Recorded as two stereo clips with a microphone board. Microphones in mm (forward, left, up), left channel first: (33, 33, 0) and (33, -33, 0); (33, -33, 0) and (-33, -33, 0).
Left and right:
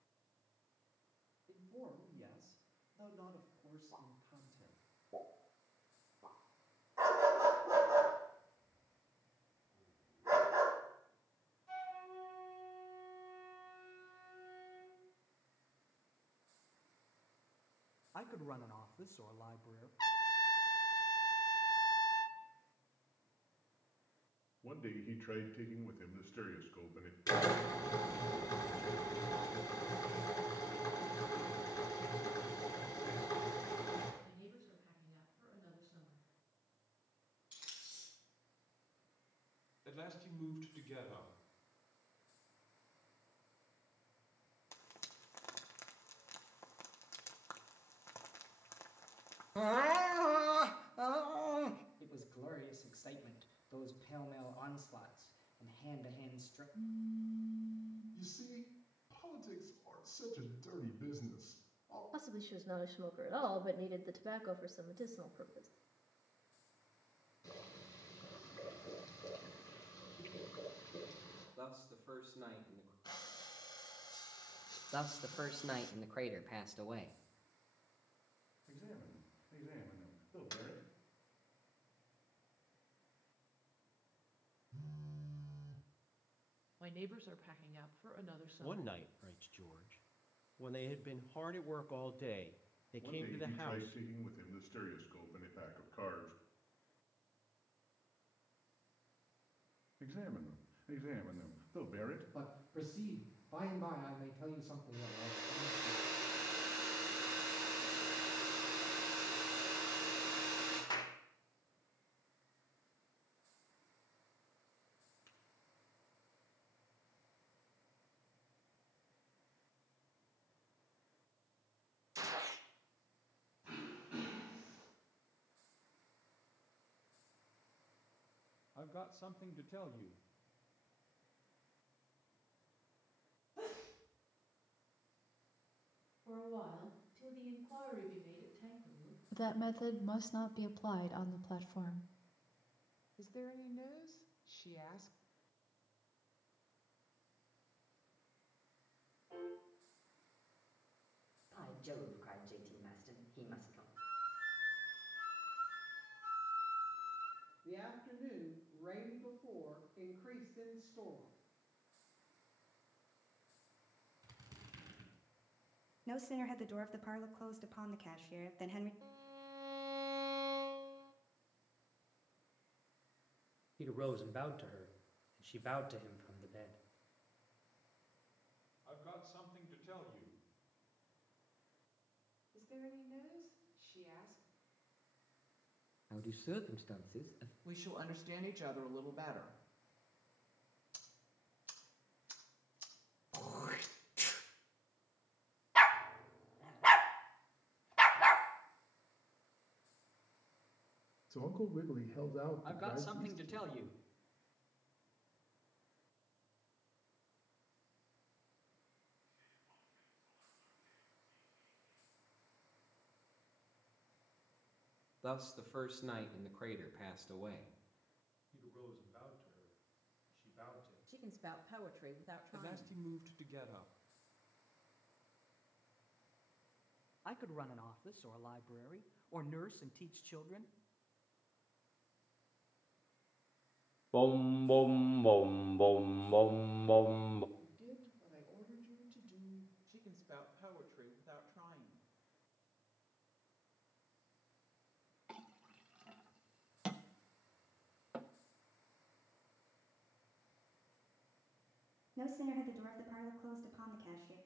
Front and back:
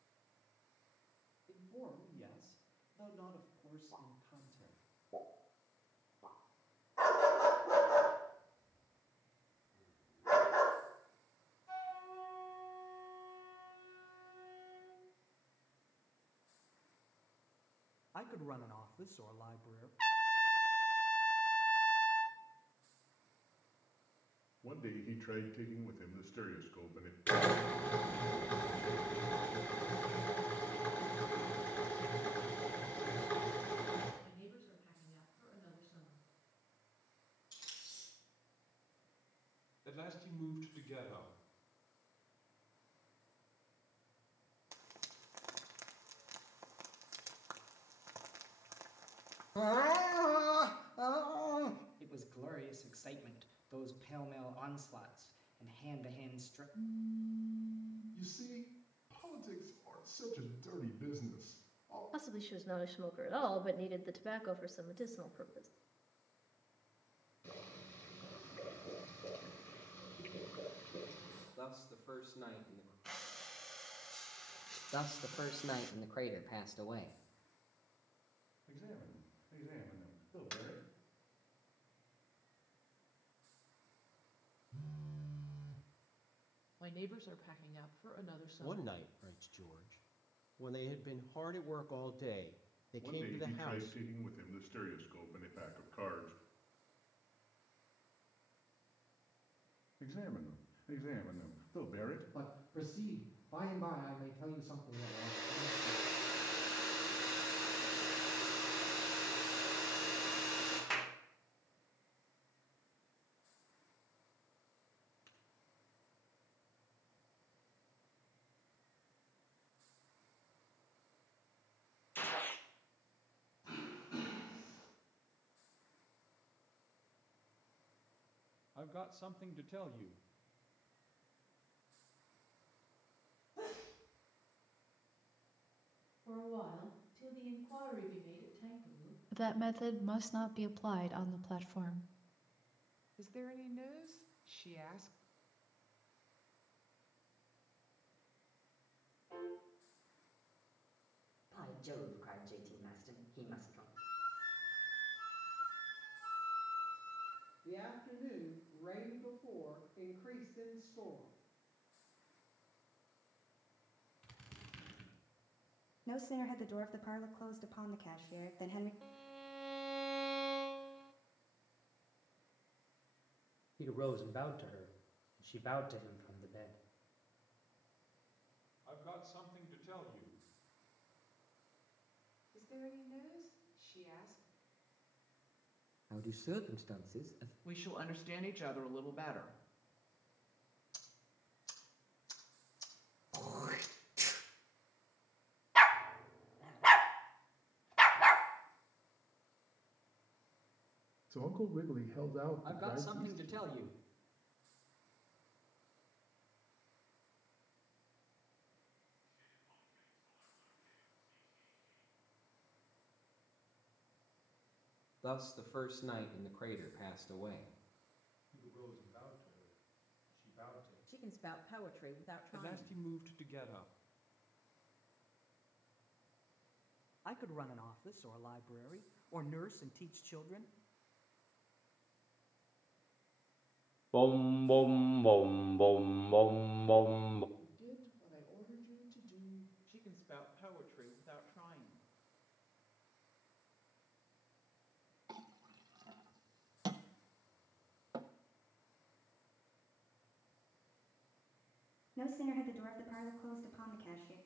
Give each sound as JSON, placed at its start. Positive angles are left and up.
{"t": 1.5, "sound": "a man speaking", "azimuth_deg": -55, "distance_m": 3.0}
{"t": 3.9, "sound": "a pop", "azimuth_deg": -60, "distance_m": 9.0}
{"t": 7.0, "sound": "a dog barking", "azimuth_deg": -45, "distance_m": 4.0}
{"t": 11.7, "sound": "a flute", "azimuth_deg": 10, "distance_m": 4.0}
{"t": 18.1, "sound": "a man speaking", "azimuth_deg": 45, "distance_m": 0.9}
{"t": 20.0, "sound": "a trumpet", "azimuth_deg": 75, "distance_m": 0.7}
{"t": 24.6, "sound": "a man speaking", "azimuth_deg": 30, "distance_m": 1.9}
{"t": 27.3, "sound": "a drill", "azimuth_deg": 65, "distance_m": 3.5}
{"t": 34.2, "sound": "a woman speaking", "azimuth_deg": -60, "distance_m": 7.0}
{"t": 37.5, "sound": "tape being pulled", "azimuth_deg": -20, "distance_m": 8.0}
{"t": 39.9, "sound": "a man speaking", "azimuth_deg": 10, "distance_m": 4.5}
{"t": 44.7, "sound": "frying", "azimuth_deg": 135, "distance_m": 0.7}
{"t": 49.5, "sound": "crying", "azimuth_deg": -10, "distance_m": 0.7}
{"t": 52.0, "sound": "a man speaking", "azimuth_deg": 85, "distance_m": 2.0}
{"t": 56.7, "sound": "a pop", "azimuth_deg": 0, "distance_m": 2.0}
{"t": 58.1, "sound": "a man speaking", "azimuth_deg": 60, "distance_m": 3.5}
{"t": 62.1, "sound": "a woman speaking", "azimuth_deg": -90, "distance_m": 1.2}
{"t": 67.4, "sound": "boiling", "azimuth_deg": 55, "distance_m": 4.5}
{"t": 71.6, "sound": "a man speaking", "azimuth_deg": -35, "distance_m": 2.5}
{"t": 73.0, "sound": "breathing", "azimuth_deg": 85, "distance_m": 0.6}
{"t": 74.9, "sound": "a man speaking", "azimuth_deg": -10, "distance_m": 0.9}
{"t": 78.7, "sound": "a man speaking", "azimuth_deg": 20, "distance_m": 4.5}
{"t": 80.5, "sound": "a snare drum", "azimuth_deg": 75, "distance_m": 1.0}
{"t": 84.7, "sound": "a phone buzzing", "azimuth_deg": -105, "distance_m": 1.9}
{"t": 86.8, "sound": "a woman speaking", "azimuth_deg": -25, "distance_m": 1.0}
{"t": 88.6, "sound": "a man speaking", "azimuth_deg": 25, "distance_m": 0.6}
{"t": 93.0, "sound": "a man speaking", "azimuth_deg": 65, "distance_m": 1.9}
{"t": 100.0, "sound": "a man speaking", "azimuth_deg": -25, "distance_m": 1.5}
{"t": 102.3, "sound": "a man speaking", "azimuth_deg": 0, "distance_m": 2.0}
{"t": 104.9, "sound": "a hair dryer", "azimuth_deg": -25, "distance_m": 7.0}
{"t": 110.9, "sound": "a clap", "azimuth_deg": 90, "distance_m": 1.0}
{"t": 115.3, "sound": "tapping", "azimuth_deg": 45, "distance_m": 2.5}
{"t": 122.2, "sound": "a gunshot", "azimuth_deg": -60, "distance_m": 0.7}
{"t": 123.6, "sound": "throat clearing", "azimuth_deg": -20, "distance_m": 4.5}
{"t": 128.8, "sound": "a man speaking", "azimuth_deg": 100, "distance_m": 0.6}
{"t": 133.6, "sound": "a sneeze", "azimuth_deg": 10, "distance_m": 3.5}
{"t": 136.2, "sound": "a woman speaking", "azimuth_deg": -15, "distance_m": 6.0}
{"t": 139.3, "sound": "a woman speaking", "azimuth_deg": 90, "distance_m": 0.8}
{"t": 143.2, "sound": "a woman speaking", "azimuth_deg": 105, "distance_m": 0.9}
{"t": 149.3, "sound": "a piano", "azimuth_deg": -35, "distance_m": 7.5}
{"t": 151.5, "sound": "a man speaking", "azimuth_deg": 20, "distance_m": 4.0}
{"t": 154.0, "sound": "a flute", "azimuth_deg": -30, "distance_m": 4.5}
{"t": 157.6, "sound": "a woman speaking", "azimuth_deg": -15, "distance_m": 2.5}
{"t": 164.2, "sound": "a squeak", "azimuth_deg": -75, "distance_m": 2.5}
{"t": 166.1, "sound": "a woman speaking", "azimuth_deg": -5, "distance_m": 1.2}
{"t": 169.0, "sound": "a violin", "azimuth_deg": -95, "distance_m": 0.7}
{"t": 173.8, "sound": "a man speaking", "azimuth_deg": 0, "distance_m": 1.2}
{"t": 178.8, "sound": "a man speaking", "azimuth_deg": 25, "distance_m": 4.0}
{"t": 182.5, "sound": "a woman speaking", "azimuth_deg": -30, "distance_m": 4.0}
{"t": 186.1, "sound": "a man speaking", "azimuth_deg": 145, "distance_m": 0.9}
{"t": 187.7, "sound": "a woman speaking", "azimuth_deg": -70, "distance_m": 1.5}
{"t": 190.9, "sound": "ticking", "azimuth_deg": -30, "distance_m": 1.5}
{"t": 193.3, "sound": "throat clearing", "azimuth_deg": 140, "distance_m": 0.9}
{"t": 195.8, "sound": "a dog barking", "azimuth_deg": 50, "distance_m": 0.8}
{"t": 201.3, "sound": "a man speaking", "azimuth_deg": 115, "distance_m": 1.0}
{"t": 202.6, "sound": "a man speaking", "azimuth_deg": 170, "distance_m": 1.5}
{"t": 209.2, "sound": "whispering", "azimuth_deg": -30, "distance_m": 5.0}
{"t": 215.2, "sound": "a man speaking", "azimuth_deg": -10, "distance_m": 1.3}
{"t": 218.5, "sound": "a man speaking", "azimuth_deg": 0, "distance_m": 6.0}
{"t": 221.1, "sound": "a woman speaking", "azimuth_deg": -50, "distance_m": 0.7}
{"t": 222.5, "sound": "a man speaking", "azimuth_deg": -55, "distance_m": 0.9}
{"t": 227.2, "sound": "a man speaking", "azimuth_deg": 35, "distance_m": 0.6}
{"t": 234.1, "sound": "singing", "azimuth_deg": 50, "distance_m": 0.5}
{"t": 237.6, "sound": "a woman speaking", "azimuth_deg": -20, "distance_m": 2.5}
{"t": 239.9, "sound": "a woman speaking", "azimuth_deg": -55, "distance_m": 1.7}
{"t": 245.3, "sound": "a clink", "azimuth_deg": -165, "distance_m": 0.5}
{"t": 252.2, "sound": "a woman speaking", "azimuth_deg": -60, "distance_m": 2.5}